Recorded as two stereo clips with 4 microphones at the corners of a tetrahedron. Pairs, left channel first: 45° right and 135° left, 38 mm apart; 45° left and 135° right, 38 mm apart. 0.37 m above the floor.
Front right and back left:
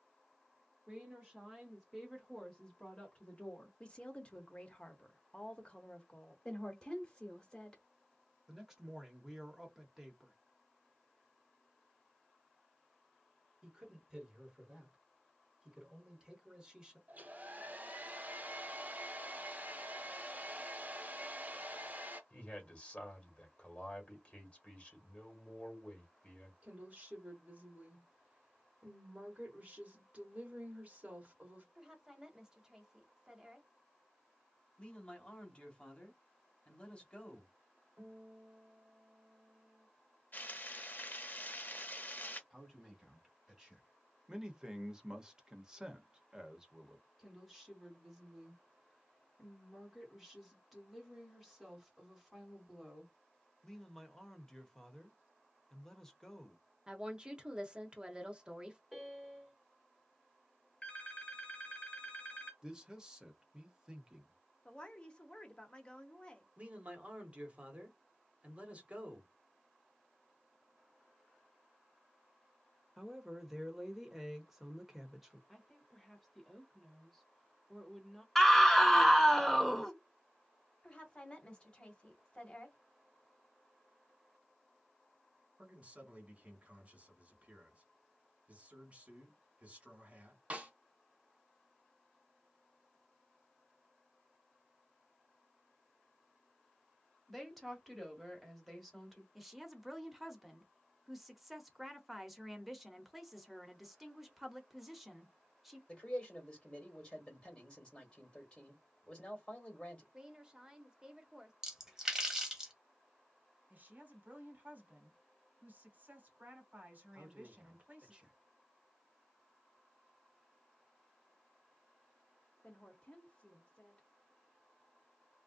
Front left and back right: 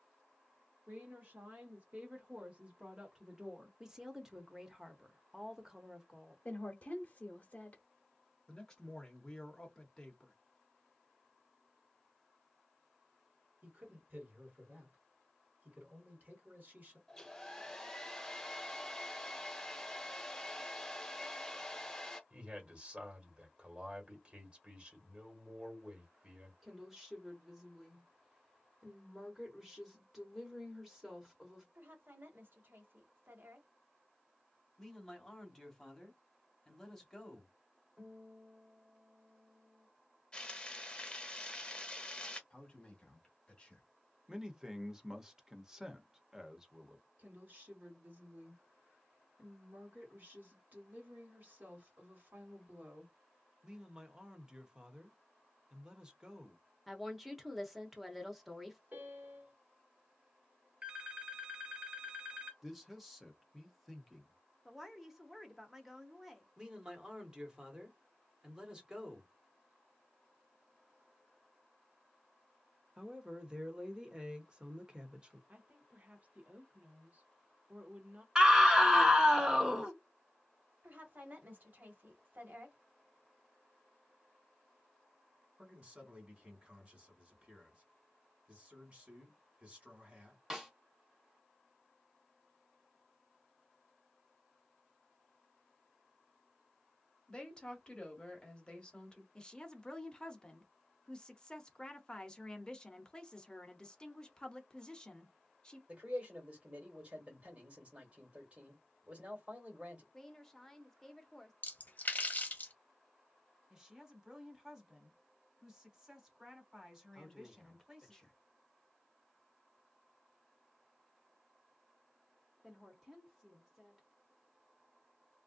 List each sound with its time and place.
0.9 s a woman speaking: 155° right, 1.5 m; by 3.7 s 65° right, 1.3 m
3.8 s a woman speaking: 75° right, 0.9 m
6.5 s a woman speaking: 25° left, 1.1 m
8.5 s a man speaking: 75° left, 0.8 m
13.6 s a man speaking: 160° right, 2.0 m
17.1 s a hair dryer: 115° left, 0.8 m
22.3 s a man speaking: 90° right, 1.8 m
26.6 s a woman speaking: 140° left, 1.4 m
31.8 s a woman speaking: 150° right, 1.5 m
34.8 s a man speaking: 25° right, 1.5 m
38.0 s a guitar: 160° left, 1.4 m
40.3 s frying: 20° right, 0.8 m
42.5 s a man speaking: 85° left, 1.5 m
44.3 s a man speaking: 170° left, 0.8 m
47.2 s a woman speaking: 140° right, 2 m
53.6 s a man speaking: 110° right, 0.9 m
56.9 s a woman speaking: 140° left, 0.9 m
58.9 s a piano: 145° right, 1.6 m
60.8 s a phone ringing: 95° right, 1.0 m
62.6 s a man speaking: 145° left, 0.8 m
64.7 s a woman speaking: 60° right, 1.0 m
66.6 s a man speaking: 160° left, 1.4 m
73.0 s a woman speaking: 155° right, 0.8 m
75.5 s a woman speaking: 130° right, 1.0 m
78.3 s a scream: 125° right, 1.0 m
80.8 s a woman speaking: 105° right, 1.5 m
85.6 s a man speaking: 175° left, 1.8 m
90.5 s a snare drum: 150° left, 1.2 m
97.3 s a woman speaking: 55° left, 1.3 m
99.3 s a woman speaking: 65° left, 0.8 m
105.9 s a man speaking: 95° right, 1.8 m
110.1 s a woman speaking: 115° left, 0.8 m
111.6 s a splash: 65° left, 0.9 m
113.7 s a woman speaking: 150° left, 1.6 m
117.1 s a man speaking: 110° left, 1.0 m
122.6 s a woman speaking: 70° right, 0.9 m